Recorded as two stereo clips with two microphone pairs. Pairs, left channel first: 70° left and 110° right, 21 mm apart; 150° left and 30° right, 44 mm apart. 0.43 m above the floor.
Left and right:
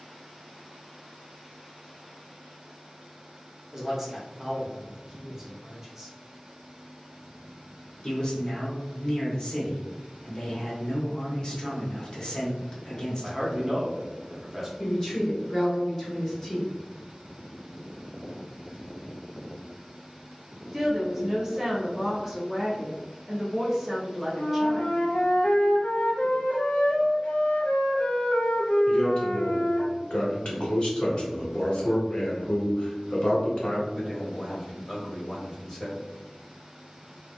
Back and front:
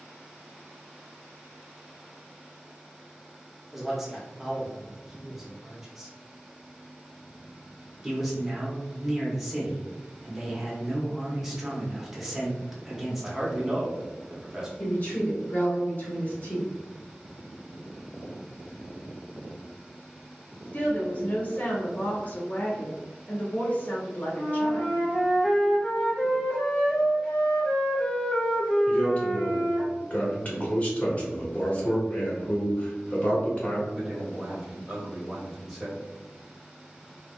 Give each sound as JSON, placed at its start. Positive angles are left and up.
{"t": 3.7, "sound": "a man speaking", "azimuth_deg": -105, "distance_m": 0.8}
{"t": 8.0, "sound": "a man speaking", "azimuth_deg": 50, "distance_m": 0.9}
{"t": 13.2, "sound": "a man speaking", "azimuth_deg": -75, "distance_m": 0.8}
{"t": 14.8, "sound": "a woman speaking", "azimuth_deg": 135, "distance_m": 1.7}
{"t": 20.7, "sound": "a woman speaking", "azimuth_deg": 180, "distance_m": 1.1}
{"t": 24.4, "sound": "a flute", "azimuth_deg": 80, "distance_m": 0.6}
{"t": 28.9, "sound": "a man speaking", "azimuth_deg": 95, "distance_m": 1.1}
{"t": 33.9, "sound": "a man speaking", "azimuth_deg": 50, "distance_m": 1.5}